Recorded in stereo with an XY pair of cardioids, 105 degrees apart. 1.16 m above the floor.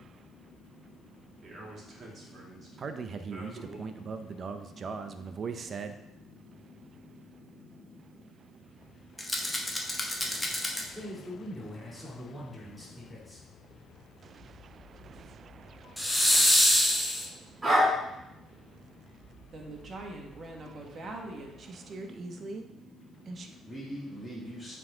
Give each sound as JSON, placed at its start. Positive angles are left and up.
{"t": 1.4, "sound": "a man speaking", "azimuth_deg": -50, "distance_m": 2.5}
{"t": 2.8, "sound": "a man speaking", "azimuth_deg": -50, "distance_m": 0.6}
{"t": 9.2, "sound": "a rattle", "azimuth_deg": 5, "distance_m": 1.3}
{"t": 10.9, "sound": "a man speaking", "azimuth_deg": -5, "distance_m": 3.0}
{"t": 16.0, "sound": "a hiss", "azimuth_deg": 0, "distance_m": 1.2}
{"t": 17.6, "sound": "a dog barking", "azimuth_deg": -20, "distance_m": 4.0}
{"t": 19.5, "sound": "a woman speaking", "azimuth_deg": -50, "distance_m": 1.6}
{"t": 21.6, "sound": "a woman speaking", "azimuth_deg": -50, "distance_m": 1.0}
{"t": 23.7, "sound": "a man speaking", "azimuth_deg": -5, "distance_m": 2.5}